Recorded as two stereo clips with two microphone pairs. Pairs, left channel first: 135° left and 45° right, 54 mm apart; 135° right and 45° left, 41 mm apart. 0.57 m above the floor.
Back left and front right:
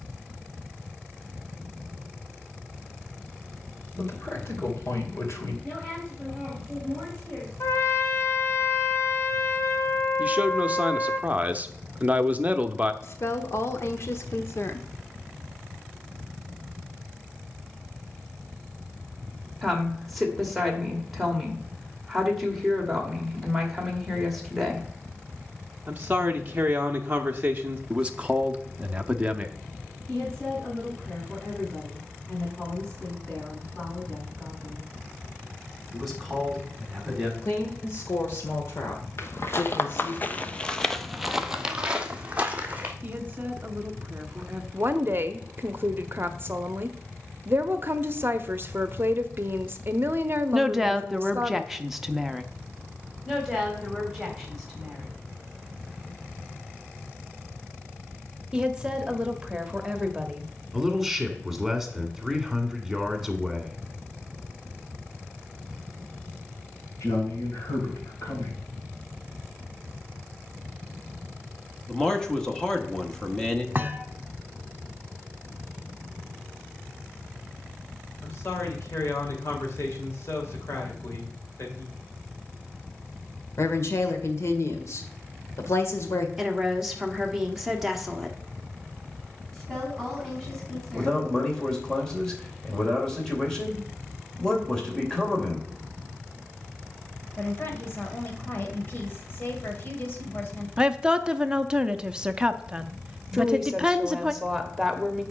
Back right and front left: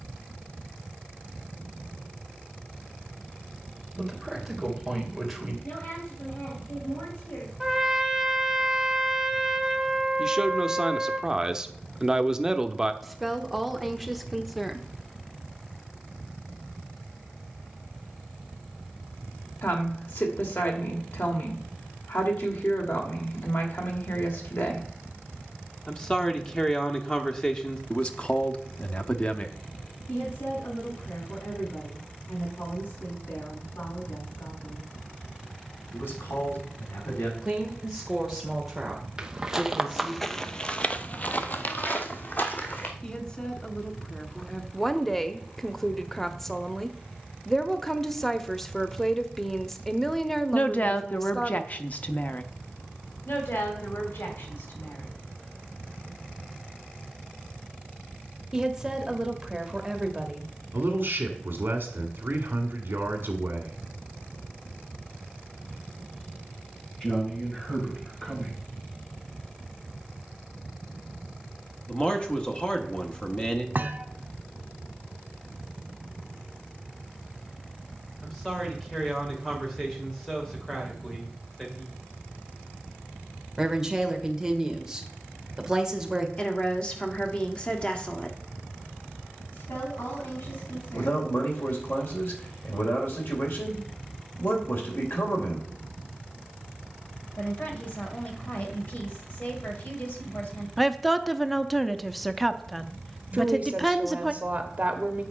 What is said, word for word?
But the practical point which we No answer from Ed, save more tears. He showed no sign of surprise, and I was nettled by Expelled all anxious concern. Come, sit beside me, tell me. How did you hear about me and my coming here yesterday? I'm sorry to carry on a conversation. It was called an epidemic. He had said a little prayer for everybody and had fallen asleep there on the flower deck Gotham. It was called an epidemic. Clean and score small trout. He had said a little prayer for everybody. One day, concluded Kraft solemnly, there will come to Cyphers for a plate of beans a millionaire lumberman. No doubt there were objections to marry. No doubt there were objections to marry. He had said a little prayer for everybody. The little ship was less than three hundred yards away. Johnny and Herbert are coming. The march was a hard one for men. I'm sorry to carry on a conversation so Socratically, said he. Reverend Shaler continues. The places where it arose from her being so desolate. Expelled all anxious concern. Without money for his classes and without a situation, what was to become of him? But in front he saw only quiet and peace, save for a few distant horsemen. I have thought of an alternative, Sir Captain, but it depends upon that we're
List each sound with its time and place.
4.0 s a man speaking: 140° left, 3 m
5.6 s a woman speaking: 155° right, 4 m
7.6 s a trumpet: 130° left, 1.6 m
10.2 s a man speaking: 10° right, 0.7 m
13.0 s a woman speaking: 135° left, 1.0 m
19.6 s a woman speaking: 135° right, 2 m
25.9 s a man speaking: 75° right, 0.8 m
27.9 s a man speaking: 90° right, 0.8 m
30.1 s a woman speaking: 145° right, 6 m
35.9 s a man speaking: 135° right, 4.5 m
37.4 s a woman speaking: 130° left, 1.4 m
39.2 s footsteps: 115° left, 0.9 m; by 42.9 s 105° right, 1.4 m
43.0 s a woman speaking: 70° right, 1.5 m
44.7 s a woman speaking: 50° right, 0.8 m
50.5 s a woman speaking: 120° right, 0.7 m
53.2 s a woman speaking: 130° right, 3.5 m
58.5 s a woman speaking: 5° left, 1.2 m
60.7 s a man speaking: 40° left, 1.9 m
67.0 s a man speaking: 150° left, 3 m
71.9 s a man speaking: 165° right, 1.3 m
73.8 s a thud: 10° left, 1.0 m
78.2 s a man speaking: 150° left, 2 m
83.6 s a woman speaking: 120° left, 1.7 m
86.4 s a woman speaking: 115° right, 1.3 m
89.5 s a woman speaking: 140° right, 4.5 m
90.9 s a man speaking: 150° right, 3 m
97.4 s a woman speaking: straight behind, 2 m
100.8 s a woman speaking: 35° right, 0.6 m
103.3 s a woman speaking: 35° left, 1.3 m